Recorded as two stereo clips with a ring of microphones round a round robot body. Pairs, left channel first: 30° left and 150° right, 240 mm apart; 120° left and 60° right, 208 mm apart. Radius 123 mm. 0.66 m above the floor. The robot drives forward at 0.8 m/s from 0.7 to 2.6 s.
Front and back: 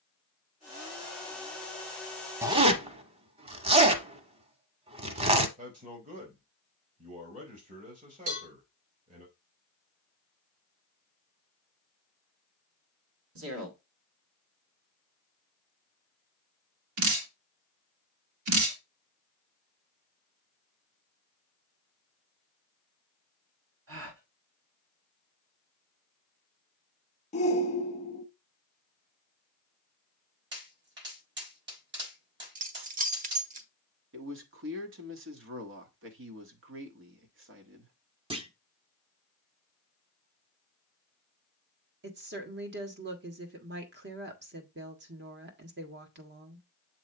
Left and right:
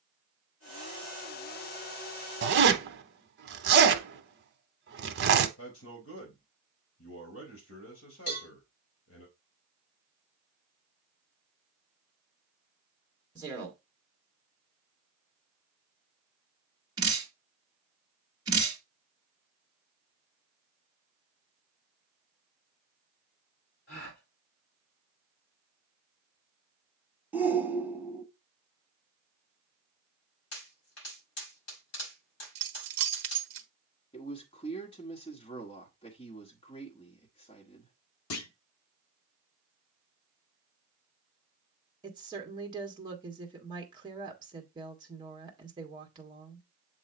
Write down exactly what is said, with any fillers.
That's no good. You are registered as assessor. And zero. It was clear to Missus Verloc that he was greatly excited. It certainly does look as if it might clear up, said Belle to Nora as they walked along.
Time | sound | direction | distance
2.4 | a zipper | 75° right | 0.7 m
5.6 | a man speaking | 150° left | 4 m
8.3 | a cowbell | straight behind | 6 m
13.3 | a man speaking | 130° right | 2.5 m
17.0 | dripping | 135° right | 1.7 m
23.9 | a gasp | 175° left | 2 m
27.3 | a shout | 15° left | 1.1 m
30.5 | a pop | 165° left | 5.5 m
32.5 | keys jangling | 90° right | 0.8 m
34.1 | a man speaking | 175° right | 1.5 m
38.3 | a clunk | 140° left | 0.8 m
42.0 | a woman speaking | 125° right | 1.3 m